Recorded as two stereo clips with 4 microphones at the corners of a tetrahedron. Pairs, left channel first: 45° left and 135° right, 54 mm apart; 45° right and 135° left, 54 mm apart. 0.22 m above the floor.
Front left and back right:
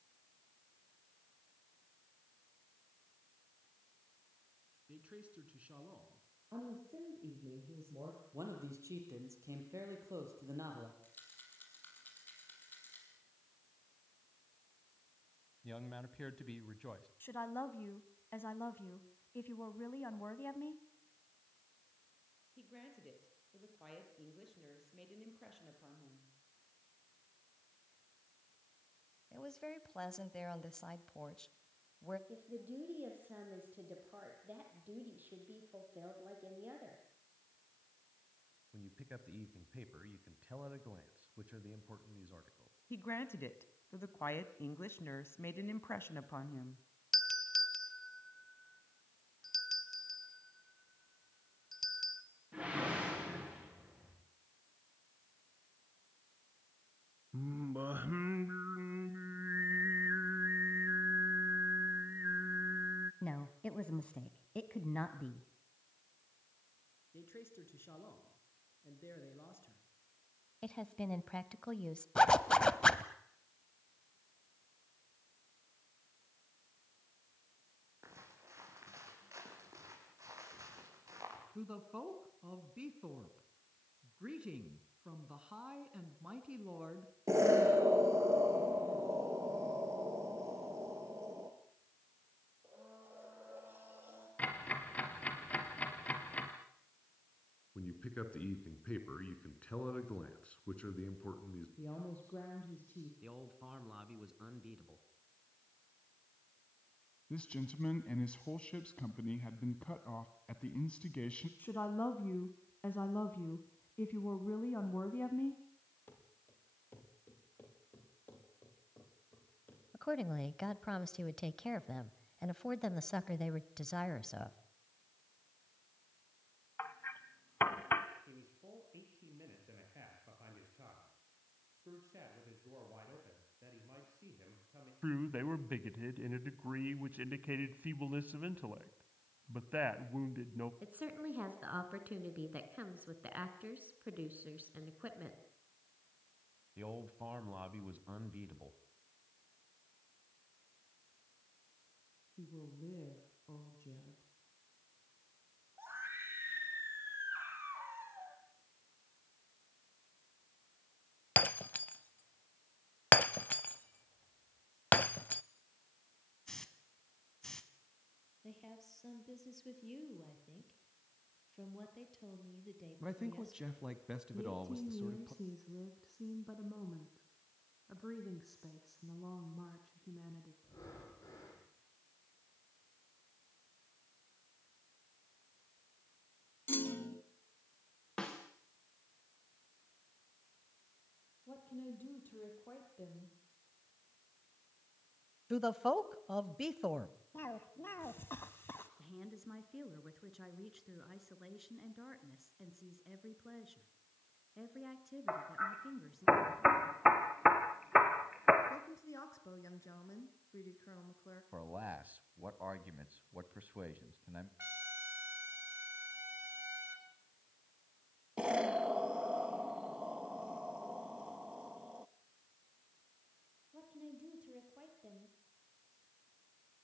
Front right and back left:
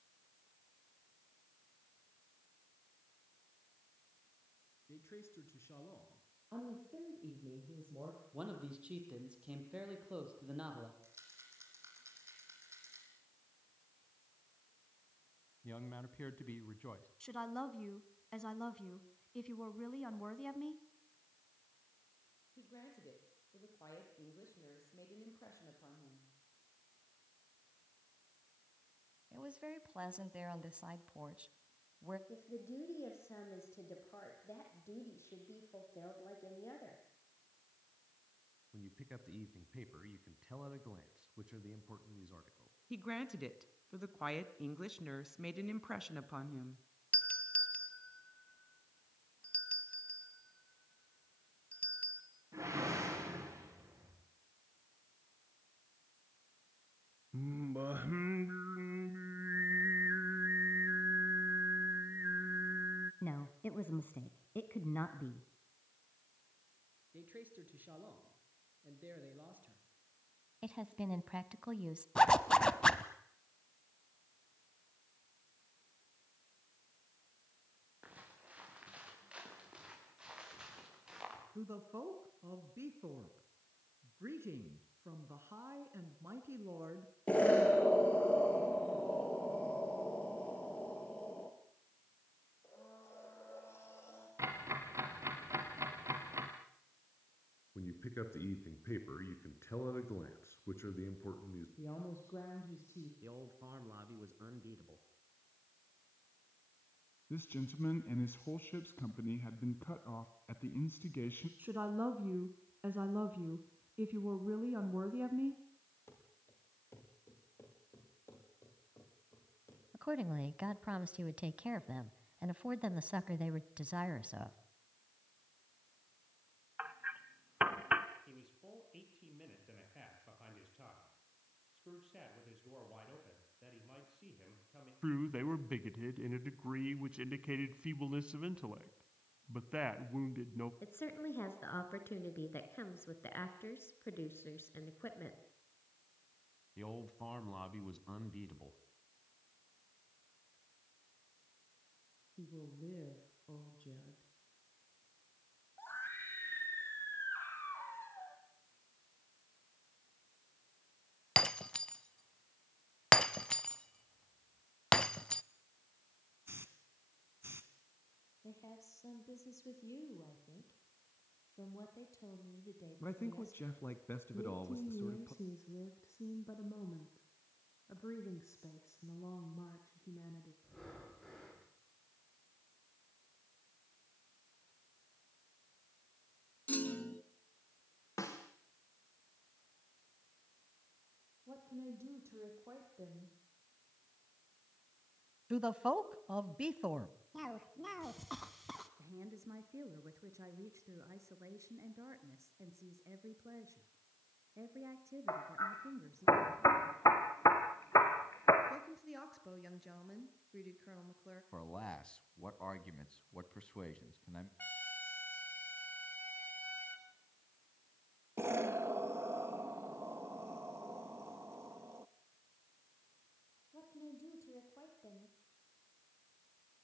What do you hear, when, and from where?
4.9 s a man speaking: 75° right, 3.5 m
6.5 s a woman speaking: 170° right, 6.5 m
8.3 s a man speaking: 160° right, 6.5 m
11.0 s a rattle: 100° left, 6.5 m
15.6 s a man speaking: 30° right, 1.5 m
17.2 s a woman speaking: 25° left, 1.7 m
22.6 s a woman speaking: 50° right, 6.5 m
29.3 s a woman speaking: 105° left, 1.4 m
32.3 s a woman speaking: 80° right, 8 m
38.7 s a man speaking: 170° right, 1.6 m
42.9 s a woman speaking: 50° left, 1.6 m
47.1 s a doorbell: 35° right, 2 m
52.5 s a whoosh: 155° left, 10 m
57.3 s singing: straight behind, 1.2 m
63.2 s a woman speaking: 15° right, 1.3 m
67.1 s a man speaking: 80° left, 4 m
70.6 s a woman speaking: 90° left, 1.2 m
72.2 s a zipper: straight ahead, 1.1 m
78.0 s footsteps: 165° right, 7.5 m; by 81.4 s 150° right, 9 m
81.5 s a woman speaking: 155° left, 2.5 m
87.3 s an explosion: 115° right, 5 m
92.6 s a blender: 85° right, 8.5 m
94.4 s ticking: 105° left, 3.5 m
97.8 s a man speaking: 20° right, 3 m
101.8 s a woman speaking: 15° right, 5 m
103.2 s a man speaking: 145° left, 2.5 m
107.3 s a man speaking: 20° right, 1.5 m
111.6 s a woman speaking: 90° left, 1.8 m
116.1 s running footsteps: 5° right, 8 m; by 119.8 s 15° right, 11.5 m
119.9 s a woman speaking: 110° left, 1.1 m
126.8 s hammering: 75° left, 1.6 m
128.3 s a man speaking: 145° right, 5.5 m
135.0 s a man speaking: 170° right, 1.4 m
140.8 s a woman speaking: 85° right, 3.5 m
146.8 s a man speaking: 120° right, 1.8 m
152.4 s a woman speaking: 15° left, 3 m
155.8 s a scream: 90° right, 5 m
161.4 s breaking glass: 15° left, 0.5 m
166.5 s a hiss: 120° left, 1.6 m
168.4 s a woman speaking: 40° right, 4.5 m
173.0 s a man speaking: 65° right, 1.5 m
174.3 s a woman speaking: 45° right, 3 m
180.6 s breathing: 30° left, 8.5 m
186.7 s a clunk: 5° left, 1.3 m
188.2 s a snare drum: 30° right, 4.5 m
191.5 s a woman speaking: 100° left, 7.5 m
195.5 s a woman speaking: 160° left, 1.0 m
197.3 s a cough: 45° left, 1.3 m
199.0 s a woman speaking: 140° left, 3 m
205.3 s hammering: 55° right, 4.5 m
208.7 s a woman speaking: 45° left, 4 m
211.5 s a man speaking: 105° right, 1.3 m
214.6 s a trumpet: 100° right, 2.5 m
218.4 s an explosion: 155° left, 0.6 m
223.7 s a woman speaking: 70° right, 6.5 m